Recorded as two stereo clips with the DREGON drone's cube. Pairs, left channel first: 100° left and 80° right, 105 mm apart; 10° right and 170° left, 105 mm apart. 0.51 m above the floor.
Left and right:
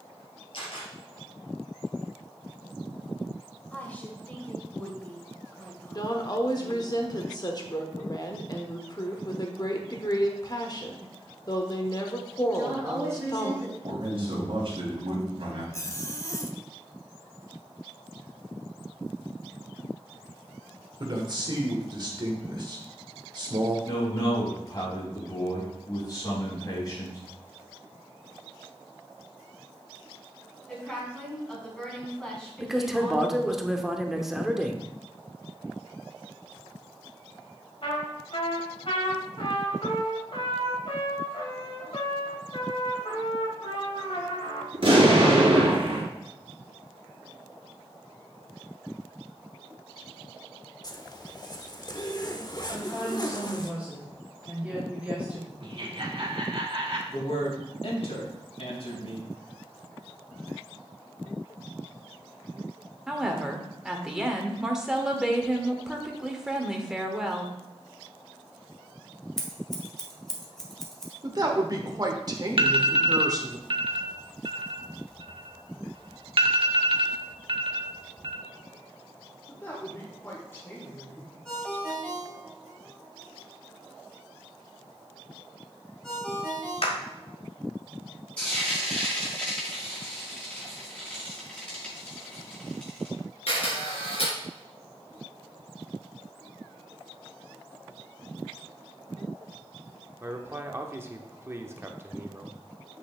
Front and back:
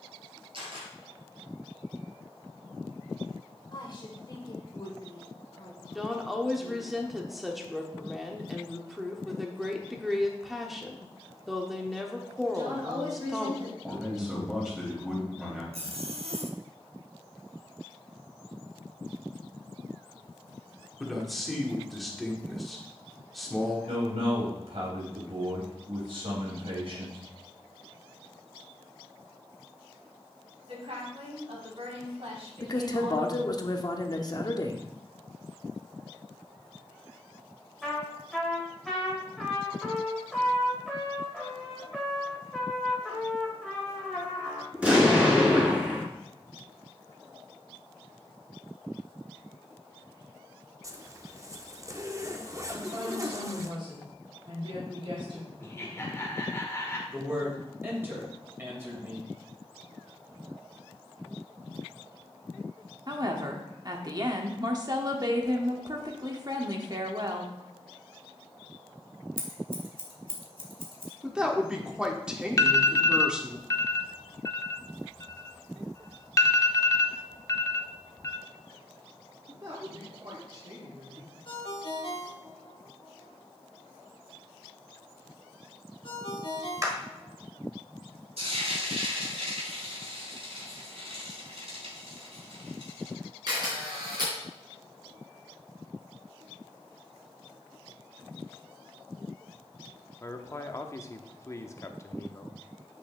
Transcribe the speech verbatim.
Dawn always resented such reprimand and reproof with a great degree of passion, though they never quarreled. Dawn always resented. And so much that it wouldn't run out. Could not see with distinctness. Small. No, no, pouted the boy with some impatience. The crackling of the burning flesh. Because Ted Barton was to have found him next Saturday. The word enter answered me. However, at the end, Marcella bade him a perfectly friendly farewell. But that would be quite tame in comparison. That would be quite tame. My reply obviously pleased Captain Nemo.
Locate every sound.
0.5 s a camera shutter: 135° left, 4 m
3.7 s a woman speaking: 25° left, 2.0 m
6.0 s a woman speaking: 80° left, 1.0 m
12.5 s a woman speaking: 140° right, 3.5 m
13.8 s a man speaking: 105° right, 3 m
15.7 s a zipper: 155° left, 0.6 m
21.0 s a man speaking: 100° right, 1.5 m
23.9 s a man speaking: 150° left, 3.5 m
30.7 s a woman speaking: straight behind, 3 m
32.6 s a man speaking: 5° left, 0.9 m
37.8 s a trumpet: 80° left, 2 m
44.7 s an explosion: 110° right, 3 m
50.8 s a zipper: 120° left, 0.7 m
52.7 s a woman speaking: 155° right, 3.5 m
55.6 s laughter: 70° right, 2 m
57.1 s a man speaking: 100° left, 3 m
63.1 s a woman speaking: 160° right, 1.1 m
69.4 s scissors: 175° right, 1.6 m
71.2 s a woman speaking: 110° right, 1.2 m
72.6 s an alarm: 65° right, 0.7 m
79.5 s a woman speaking: 150° left, 1.4 m
81.5 s a ringtone: 15° left, 2.0 m
86.8 s a clap: 115° left, 1.4 m
88.4 s frying: 175° left, 4 m
93.5 s a camera shutter: 125° left, 4 m
100.2 s a man speaking: 40° right, 0.7 m